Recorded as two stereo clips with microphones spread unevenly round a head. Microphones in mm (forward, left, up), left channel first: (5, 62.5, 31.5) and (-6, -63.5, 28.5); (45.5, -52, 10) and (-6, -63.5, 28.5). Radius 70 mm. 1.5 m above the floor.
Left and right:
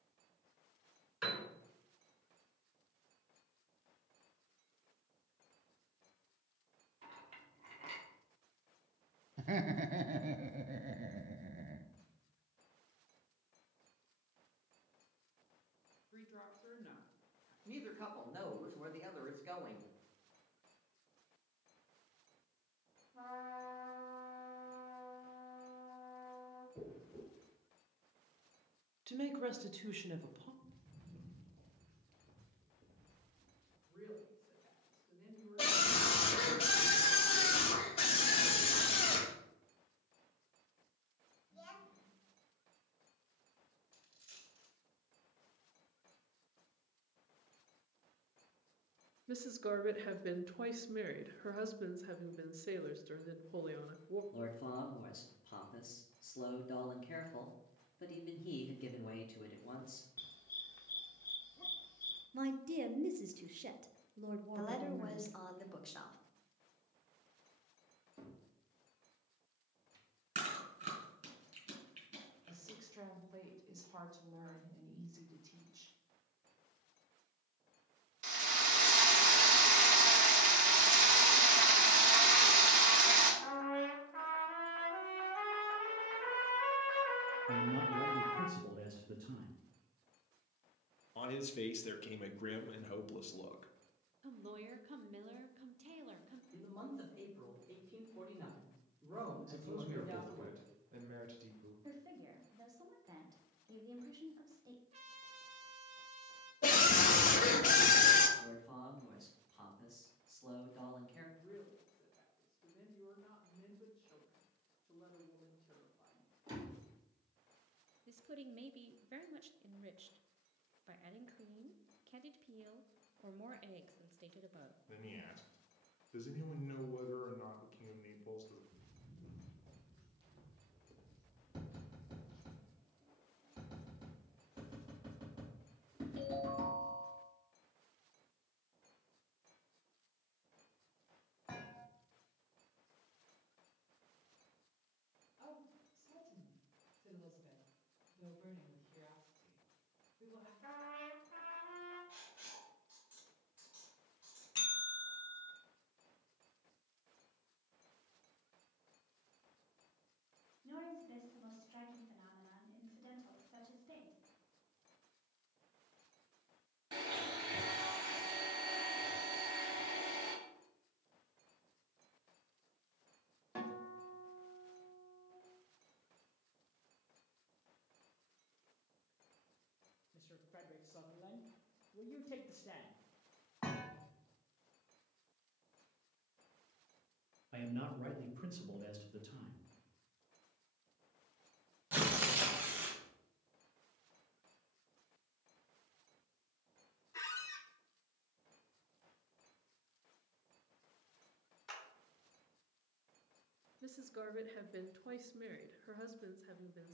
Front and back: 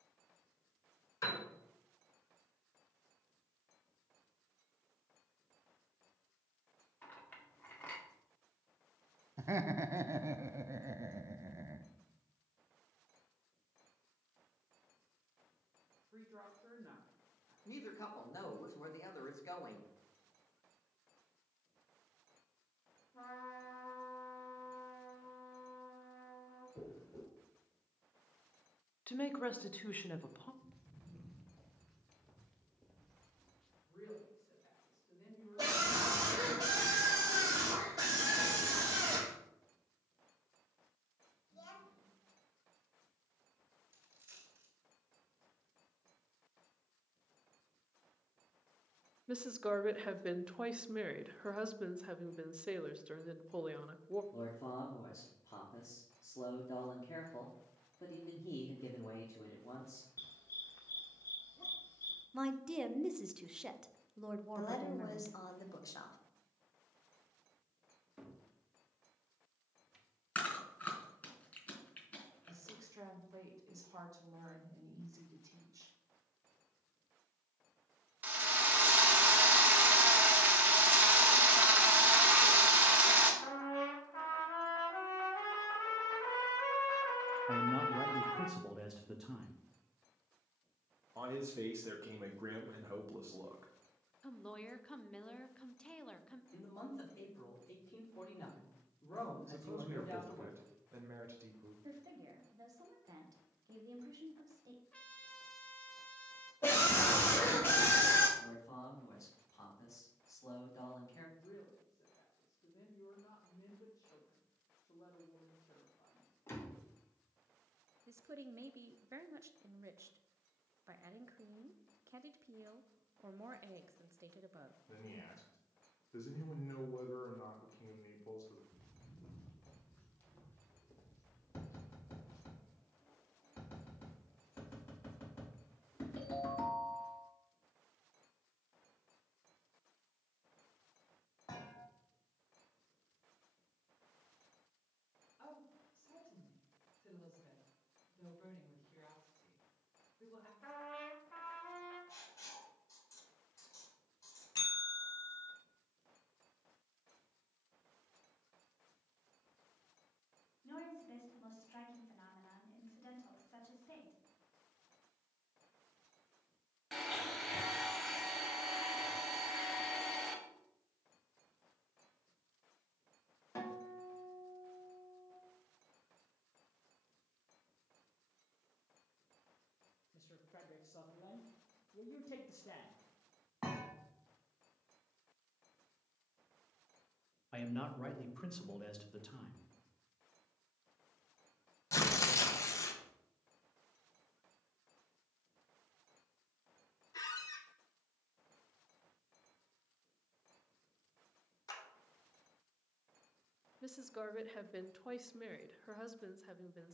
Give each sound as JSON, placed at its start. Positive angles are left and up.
{"t": 1.2, "sound": "a piano", "azimuth_deg": -10, "distance_m": 4.5}
{"t": 7.0, "sound": "a clink", "azimuth_deg": -50, "distance_m": 2.0}
{"t": 9.4, "sound": "laughter", "azimuth_deg": -125, "distance_m": 0.7}
{"t": 16.1, "sound": "a woman speaking", "azimuth_deg": 120, "distance_m": 1.5}
{"t": 17.6, "sound": "a woman speaking", "azimuth_deg": -20, "distance_m": 1.7}
{"t": 23.1, "sound": "a trumpet", "azimuth_deg": -25, "distance_m": 2.5}
{"t": 26.8, "sound": "a dropped coin", "azimuth_deg": -10, "distance_m": 4.5}
{"t": 29.1, "sound": "a woman speaking", "azimuth_deg": -55, "distance_m": 0.8}
{"t": 30.6, "sound": "footsteps", "azimuth_deg": -125, "distance_m": 1.7}
{"t": 33.9, "sound": "a woman speaking", "azimuth_deg": -15, "distance_m": 4.5}
{"t": 35.6, "sound": "a scream", "azimuth_deg": 135, "distance_m": 1.5}
{"t": 41.5, "sound": "a child speaking", "azimuth_deg": 0, "distance_m": 2.5}
{"t": 43.9, "sound": "a dropped coin", "azimuth_deg": -145, "distance_m": 2.5}
{"t": 49.3, "sound": "a woman speaking", "azimuth_deg": -95, "distance_m": 0.7}
{"t": 54.3, "sound": "a man speaking", "azimuth_deg": 60, "distance_m": 0.8}
{"t": 60.2, "sound": "a dog barking", "azimuth_deg": 50, "distance_m": 1.1}
{"t": 62.3, "sound": "a woman speaking", "azimuth_deg": -110, "distance_m": 0.6}
{"t": 64.5, "sound": "a woman speaking", "azimuth_deg": 0, "distance_m": 1.2}
{"t": 68.2, "sound": "a cupboard door", "azimuth_deg": -135, "distance_m": 1.0}
{"t": 70.3, "sound": "chewing", "azimuth_deg": -55, "distance_m": 4.5}
{"t": 72.5, "sound": "a woman speaking", "azimuth_deg": -160, "distance_m": 1.4}
{"t": 78.2, "sound": "a drill", "azimuth_deg": -125, "distance_m": 1.7}
{"t": 83.4, "sound": "a trumpet", "azimuth_deg": -15, "distance_m": 4.0}
{"t": 87.5, "sound": "a man speaking", "azimuth_deg": -80, "distance_m": 1.0}
{"t": 91.2, "sound": "a man speaking", "azimuth_deg": 125, "distance_m": 0.8}
{"t": 94.2, "sound": "a woman speaking", "azimuth_deg": -55, "distance_m": 0.8}
{"t": 96.5, "sound": "a man speaking", "azimuth_deg": -25, "distance_m": 3.0}
{"t": 99.5, "sound": "a man speaking", "azimuth_deg": -125, "distance_m": 1.1}
{"t": 101.8, "sound": "a woman speaking", "azimuth_deg": -160, "distance_m": 1.5}
{"t": 104.9, "sound": "a trumpet", "azimuth_deg": -55, "distance_m": 1.7}
{"t": 106.6, "sound": "a scream", "azimuth_deg": 65, "distance_m": 0.7}
{"t": 108.4, "sound": "a man speaking", "azimuth_deg": -5, "distance_m": 3.0}
{"t": 111.3, "sound": "a woman speaking", "azimuth_deg": -5, "distance_m": 1.6}
{"t": 116.5, "sound": "a door slam", "azimuth_deg": -35, "distance_m": 2.0}
{"t": 118.1, "sound": "a woman speaking", "azimuth_deg": -140, "distance_m": 0.5}
{"t": 124.9, "sound": "a man speaking", "azimuth_deg": 50, "distance_m": 0.9}
{"t": 128.7, "sound": "footsteps", "azimuth_deg": -70, "distance_m": 3.0}
{"t": 131.5, "sound": "tapping", "azimuth_deg": -35, "distance_m": 4.5}
{"t": 136.2, "sound": "a ringtone", "azimuth_deg": -50, "distance_m": 3.5}
{"t": 141.5, "sound": "a thud", "azimuth_deg": 10, "distance_m": 1.9}
{"t": 145.4, "sound": "a woman speaking", "azimuth_deg": -50, "distance_m": 4.5}
{"t": 150.6, "sound": "a trumpet", "azimuth_deg": -60, "distance_m": 2.5}
{"t": 152.1, "sound": "writing", "azimuth_deg": -15, "distance_m": 3.5}
{"t": 154.6, "sound": "a bell", "azimuth_deg": 35, "distance_m": 0.7}
{"t": 160.6, "sound": "a woman speaking", "azimuth_deg": -35, "distance_m": 3.5}
{"t": 166.9, "sound": "a blender", "azimuth_deg": -115, "distance_m": 1.4}
{"t": 173.6, "sound": "a guitar", "azimuth_deg": -20, "distance_m": 2.5}
{"t": 180.1, "sound": "a man speaking", "azimuth_deg": 15, "distance_m": 0.9}
{"t": 183.6, "sound": "a thud", "azimuth_deg": 155, "distance_m": 1.6}
{"t": 187.5, "sound": "a man speaking", "azimuth_deg": -65, "distance_m": 1.5}
{"t": 191.9, "sound": "tearing paper", "azimuth_deg": -20, "distance_m": 0.9}
{"t": 197.1, "sound": "a squeak", "azimuth_deg": 25, "distance_m": 0.5}
{"t": 201.7, "sound": "a clap", "azimuth_deg": -5, "distance_m": 1.9}
{"t": 203.8, "sound": "a woman speaking", "azimuth_deg": -95, "distance_m": 0.6}